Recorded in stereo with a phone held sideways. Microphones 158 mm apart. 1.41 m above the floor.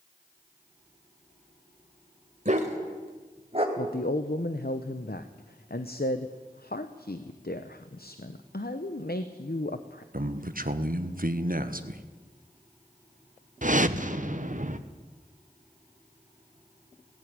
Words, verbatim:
But the old woman held him back, and said, "Hark ye, dear huntsman, I'll make you a present." From Petroleum V. Nasby.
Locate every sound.
2.5 s a dog barking: 50° right (ahead or behind), 2 m; by 3.7 s 35° right (ahead or behind), 3 m
3.8 s a man speaking: 75° left (ahead or behind), 0.9 m
10.1 s a man speaking: 65° right (ahead or behind), 1.3 m
13.6 s a whoosh: 55° right (ahead or behind), 1.0 m